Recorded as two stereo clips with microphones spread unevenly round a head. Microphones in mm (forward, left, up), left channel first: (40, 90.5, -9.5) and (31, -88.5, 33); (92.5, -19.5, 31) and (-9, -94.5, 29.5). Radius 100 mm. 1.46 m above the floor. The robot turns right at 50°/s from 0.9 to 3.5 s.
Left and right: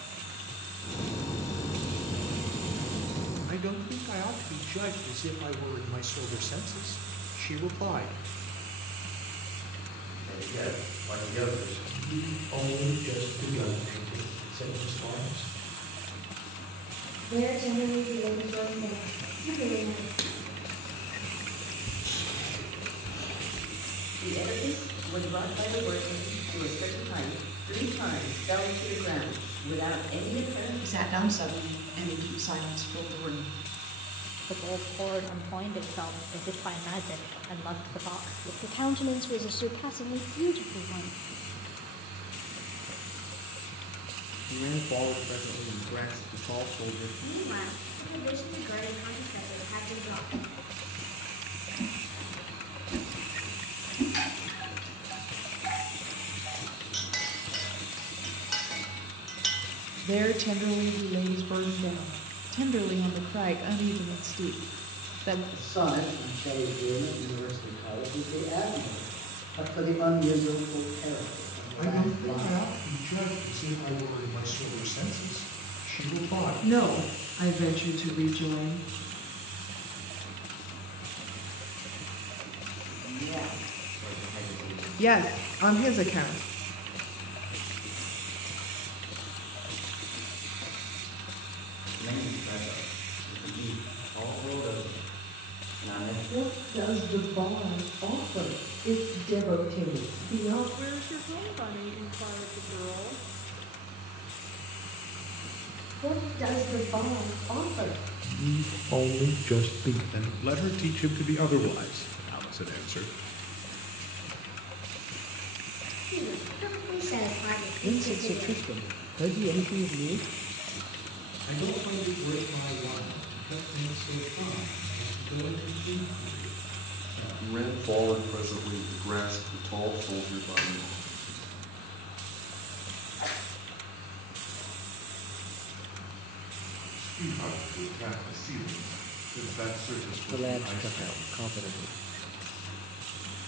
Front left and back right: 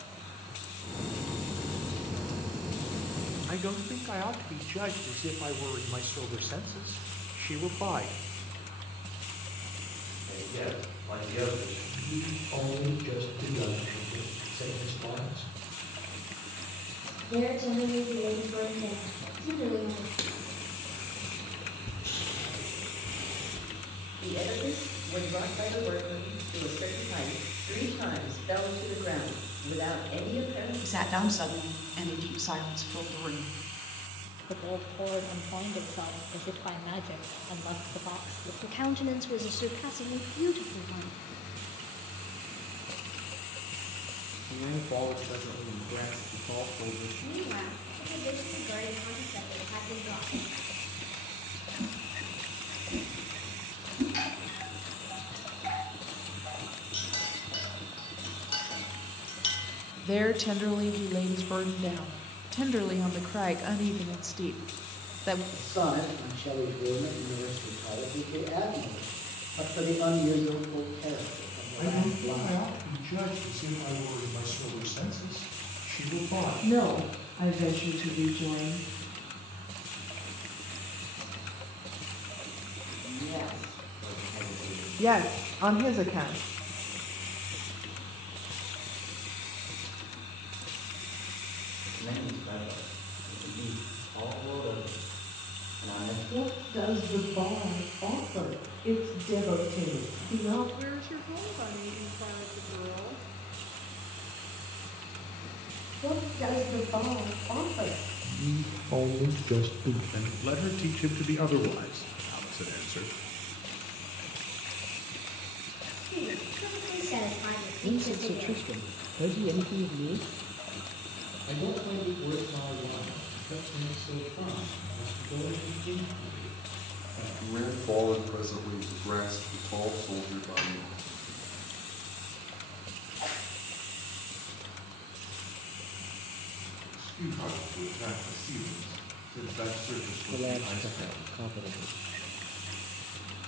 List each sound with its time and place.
3.5 s a man speaking: 70° right, 1.0 m; by 8.2 s 65° right, 1.0 m
10.3 s a man speaking: 10° left, 5.5 m
11.9 s a man speaking: 10° right, 5 m
17.3 s a woman speaking: 35° right, 5 m
20.2 s writing: 10° left, 1.3 m
24.2 s a woman speaking: 25° left, 4.5 m
30.8 s a woman speaking: 50° right, 1.9 m
34.5 s a woman speaking: 5° left, 1.2 m
38.6 s a woman speaking: 20° left, 0.6 m
44.5 s a man speaking: 50° left, 0.7 m
47.2 s a woman speaking: 75° left, 1.8 m
50.3 s a whoosh: 175° right, 1.5 m
54.1 s a chime: 65° left, 3 m
56.9 s a clink: 5° right, 1.6 m
60.0 s a woman speaking: 55° right, 0.7 m
65.5 s a man speaking: 20° left, 4 m
71.8 s a man speaking: 45° left, 2.5 m
76.6 s a woman speaking: 100° left, 2 m
83.0 s a man speaking: 10° left, 3 m
85.0 s a woman speaking: 140° left, 0.6 m
92.0 s a man speaking: 45° left, 3 m
96.3 s a woman speaking: 40° right, 4 m
100.7 s a woman speaking: 145° right, 0.8 m
106.0 s a woman speaking: 15° right, 3.5 m
108.2 s a man speaking: 160° left, 0.5 m
110.1 s a man speaking: 50° left, 0.8 m
116.1 s a woman speaking: 60° left, 2 m
117.8 s a man speaking: 170° right, 0.6 m
121.5 s a man speaking: 80° left, 3 m
127.4 s a man speaking: 15° right, 2.5 m
130.6 s a snare drum: 55° left, 1.6 m
133.1 s a crack: 65° left, 0.8 m
136.8 s a man speaking: 10° right, 3 m
140.3 s a man speaking: 175° left, 0.5 m